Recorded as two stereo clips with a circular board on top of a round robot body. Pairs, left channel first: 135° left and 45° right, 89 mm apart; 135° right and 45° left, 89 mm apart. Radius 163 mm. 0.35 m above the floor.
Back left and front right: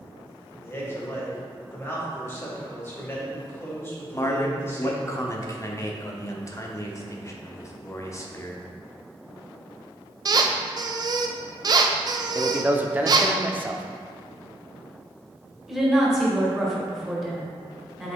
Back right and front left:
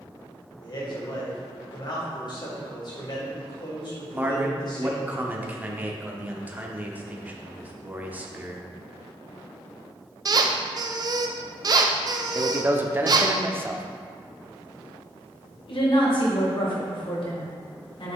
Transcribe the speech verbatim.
The eggs are laid. The mouth of the receptacles for men closed. Margaret, what comment can I make on the untimely extinction of this glorious spirit? They will be those of Denison and myself. You did not see Lord Rufford before dinner.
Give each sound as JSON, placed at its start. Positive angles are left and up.
{"t": 0.6, "sound": "a man speaking", "azimuth_deg": -165, "distance_m": 3.0}
{"t": 4.1, "sound": "a man speaking", "azimuth_deg": 105, "distance_m": 1.2}
{"t": 10.2, "sound": "a squeak", "azimuth_deg": 0, "distance_m": 0.6}
{"t": 12.3, "sound": "a man speaking", "azimuth_deg": 5, "distance_m": 0.9}
{"t": 15.7, "sound": "a woman speaking", "azimuth_deg": -135, "distance_m": 2.5}